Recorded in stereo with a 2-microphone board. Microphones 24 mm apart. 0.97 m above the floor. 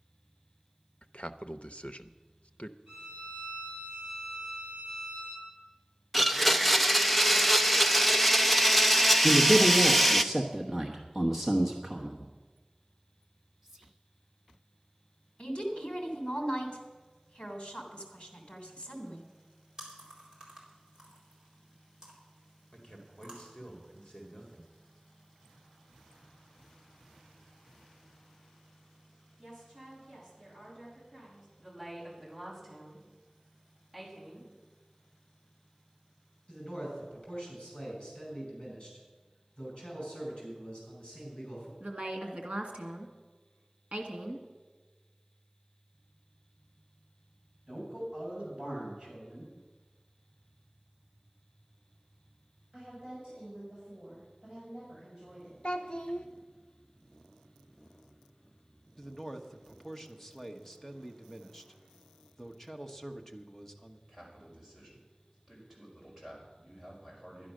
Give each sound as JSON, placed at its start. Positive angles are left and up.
{"t": 1.0, "sound": "a man speaking", "side_deg": 60, "distance_m": 0.6}
{"t": 2.9, "sound": "a violin", "side_deg": -30, "distance_m": 7.0}
{"t": 6.1, "sound": "a blender", "side_deg": 5, "distance_m": 0.6}
{"t": 9.2, "sound": "a man speaking", "side_deg": 0, "distance_m": 1.1}
{"t": 13.6, "sound": "whispering", "side_deg": -10, "distance_m": 1.6}
{"t": 15.4, "sound": "a woman speaking", "side_deg": 45, "distance_m": 3.0}
{"t": 19.8, "sound": "chewing", "side_deg": -20, "distance_m": 4.0}
{"t": 22.7, "sound": "a man speaking", "side_deg": 40, "distance_m": 2.0}
{"t": 29.4, "sound": "a woman speaking", "side_deg": 5, "distance_m": 7.0}
{"t": 31.6, "sound": "a woman speaking", "side_deg": 0, "distance_m": 5.5}
{"t": 36.5, "sound": "a man speaking", "side_deg": 40, "distance_m": 7.0}
{"t": 41.8, "sound": "a woman speaking", "side_deg": -55, "distance_m": 2.0}
{"t": 47.7, "sound": "a man speaking", "side_deg": -40, "distance_m": 6.0}
{"t": 52.7, "sound": "a woman speaking", "side_deg": -30, "distance_m": 6.0}
{"t": 55.6, "sound": "a child speaking", "side_deg": 40, "distance_m": 1.0}
{"t": 59.0, "sound": "a man speaking", "side_deg": 15, "distance_m": 1.1}
{"t": 64.1, "sound": "a man speaking", "side_deg": -5, "distance_m": 5.5}